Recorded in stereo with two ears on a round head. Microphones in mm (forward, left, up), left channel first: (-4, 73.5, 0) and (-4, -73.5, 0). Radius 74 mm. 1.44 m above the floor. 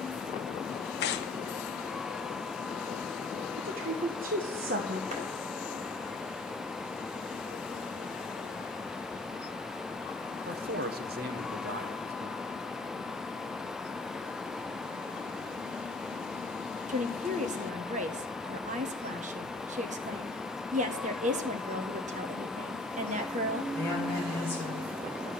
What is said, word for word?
Turning furiously on Grace, her eyes flashing, she exclaimed, "Yes, there is one girl who would tell everything, and that girl..." The young man answered,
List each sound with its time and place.
1.0 s tearing paper: 65° left (ahead or behind), 1.2 m
3.6 s a woman speaking: 55° right (ahead or behind), 1.4 m
5.1 s a clap: 45° right (ahead or behind), 4.5 m
10.5 s a man speaking: 60° right (ahead or behind), 1.2 m
16.9 s a woman speaking: 45° right (ahead or behind), 1.3 m
23.7 s a woman speaking: 15° left (ahead or behind), 7.5 m